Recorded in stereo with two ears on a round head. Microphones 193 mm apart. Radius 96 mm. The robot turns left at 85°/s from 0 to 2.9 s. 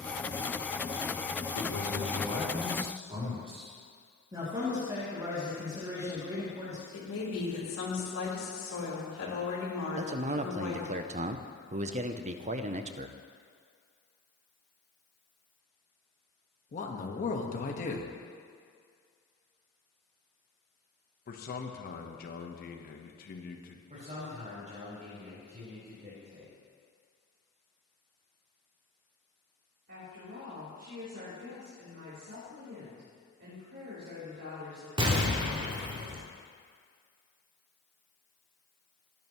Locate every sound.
1.6 s a man speaking: 90° left, 3 m; by 3.7 s 25° right, 3 m
4.3 s a man speaking: 20° right (ahead or behind), 2.5 m
6.9 s a woman speaking: 70° left (ahead or behind), 3.5 m
10.0 s a man speaking: 35° right (ahead or behind), 0.6 m
16.7 s a man speaking: 35° left (ahead or behind), 1.4 m
21.3 s a man speaking: 45° left (ahead or behind), 1.1 m
23.9 s a man speaking: 35° right (ahead or behind), 4.5 m
29.9 s a woman speaking: 60° right (ahead or behind), 3.5 m
35.0 s an explosion: 25° right (ahead or behind), 1.3 m